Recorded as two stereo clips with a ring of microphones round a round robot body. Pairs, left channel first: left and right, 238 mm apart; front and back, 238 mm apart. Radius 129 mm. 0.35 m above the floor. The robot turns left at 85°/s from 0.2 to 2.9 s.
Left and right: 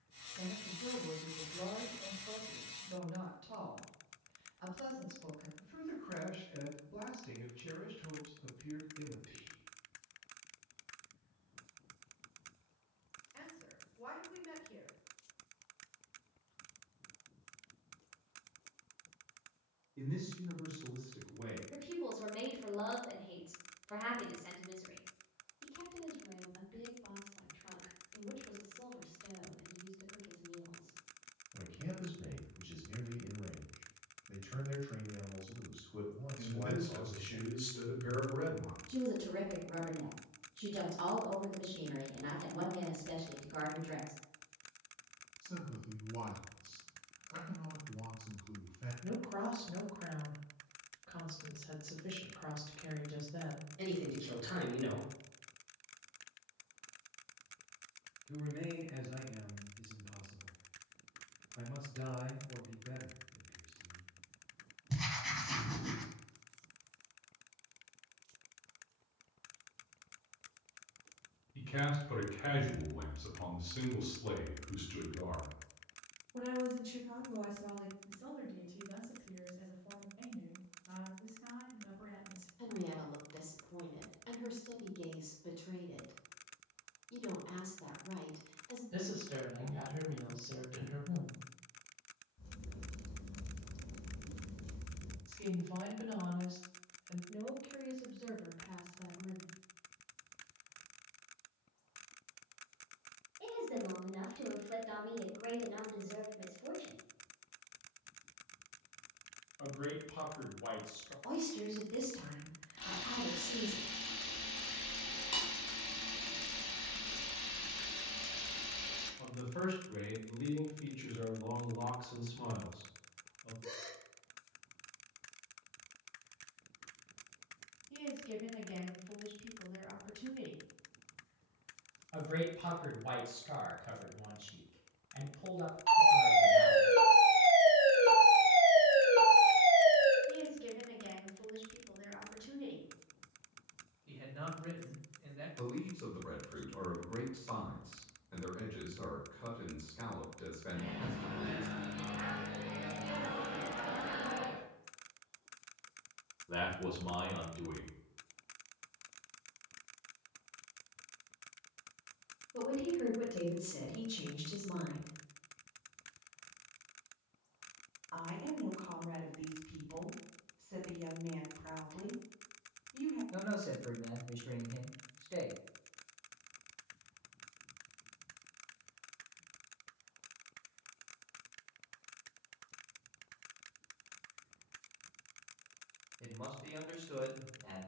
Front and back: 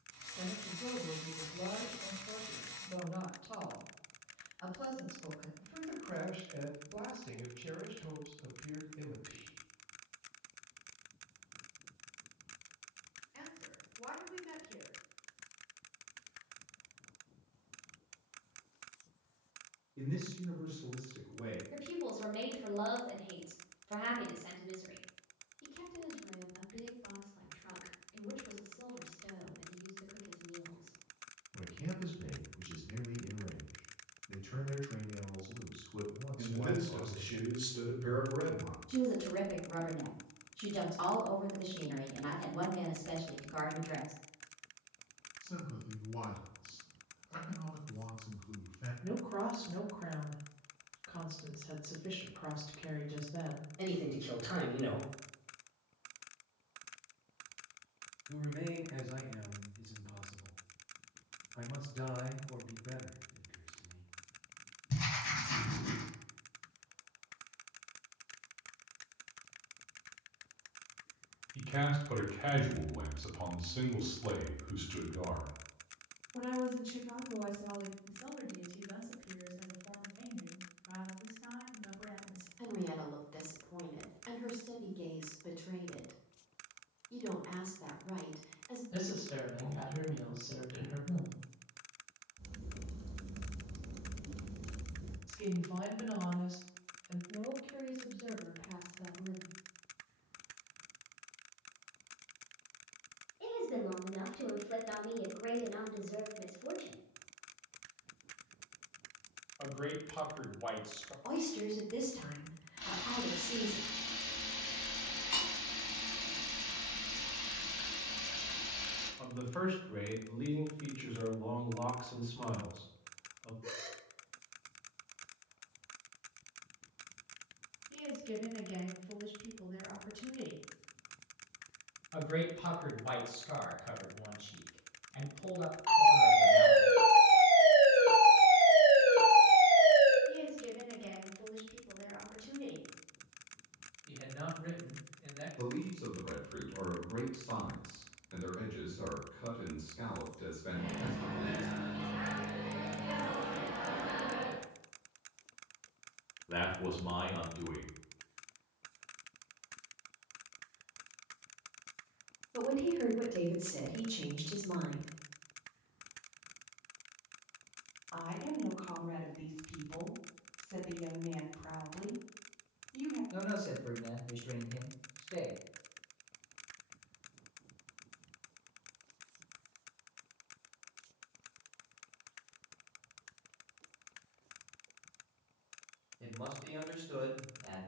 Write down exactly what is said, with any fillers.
Senator Gilbert is obliged and fuzzy, though not tall. A pleasant spoken. Further crash and blasting of cherished hopes appeared imminent. Answer. Why have we met here? In this universalistic way, the pupils were made for love and hate, for happiness and misery. He kept in his room a big box-like trunk, in which was a silver stove that he used to cook his meals. On a campus day, which is nearly in range, they turn their trained animals loose, who at once... In the midst of the shoes stood a pair of red ones. She was a terrific rubberneck. She jumped all over the machinery, and I had one man especially to guard her dress. Sympathy widens. Economic wants include family. No cross, no crown. Constance had sufficient cross to carry just then. Anything to kill time, you know. To remain as I am is impossible. I must die or be better, it appears to me. He cast but a casual glance upon the single slave who stood guard. When I was in Chicago, I saw the silver deity thus appears as a form of Anu, god of the sky and upper atmosphere. Henrietta looked disappointed, and her steady gaze betrayed it. You don't ask that, right? As Missus Sterling got her meals served in her room. Skin fine but honest, and no curious observer passed that room. It has been long enough to inflict on me a great and undeserved misfortune. A great puckered white stripe. Oysters at this time, the height of season. Of the first grade, the leading features are long locks and smiles. Of he has given a gang of foolish people their opportunity. A great puckered white scar covered one cheek, and pulled up the corner of the mouth. He has given a gang of foolish people their opportunity. He had not written in that. The leaves of the breadfruit are of great size, and their edges are cut and scalloped as fantastic things. That was my undoing. But when he heard what David said, he changed his mind. I am no comrade of these people, said the young man proudly. You have... No, no, said Ferdinand, restraining him. Stay. It must be understood that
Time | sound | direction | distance
0.3 | a woman speaking | 145° left | 1.2 m
5.6 | a man speaking | 135° left | 1.3 m
9.3 | whispering | 15° right | 1.3 m
13.3 | a woman speaking | 10° left | 1.3 m
20.0 | a man speaking | 125° right | 1.1 m
21.7 | a woman speaking | 170° right | 0.8 m
25.6 | a woman speaking | 35° left | 1.4 m
31.5 | a man speaking | 20° right | 1.7 m
36.4 | a man speaking | 120° left | 1.1 m
38.9 | a woman speaking | 60° right | 1.8 m
45.4 | a man speaking | 45° right | 1.0 m
49.0 | a woman speaking | 45° right | 1.4 m
53.8 | a man speaking | 80° right | 1.4 m
58.3 | a man speaking | 55° right | 1.4 m
64.9 | writing | straight ahead | 0.8 m
71.5 | a man speaking | 120° left | 1.2 m
76.3 | a woman speaking | 60° right | 1.2 m
78.0 | a woman speaking | 130° right | 1.2 m
82.6 | a woman speaking | 70° left | 0.9 m
88.9 | a woman speaking | 65° right | 1.6 m
92.4 | a crack | 115° left | 0.6 m
95.3 | a woman speaking | 95° right | 1.6 m
97.3 | a woman speaking | 10° left | 1.0 m
103.4 | a woman speaking | 50° right | 1.4 m
109.6 | a man speaking | 85° left | 1.2 m
111.2 | a woman speaking | 70° right | 1.7 m
112.8 | a camera shutter | 20° left | 1.2 m
119.2 | a man speaking | 80° left | 1.0 m
123.6 | a gasp | 55° left | 0.8 m
127.9 | a woman speaking | 165° left | 1.3 m
132.1 | a man speaking | 40° right | 1.9 m
135.9 | a fire alarm | 70° right | 1.9 m
140.3 | a woman speaking | 95° right | 1.8 m
144.1 | a man speaking | 85° right | 1.7 m
145.6 | a man speaking | 15° left | 1.2 m
150.7 | a microwave | 110° right | 0.8 m
156.5 | a man speaking | 55° left | 0.8 m
162.5 | a woman speaking | 105° left | 1.2 m
168.1 | a woman speaking | 50° right | 1.6 m
173.3 | a man speaking | 25° right | 0.9 m
186.2 | a man speaking | 150° right | 0.9 m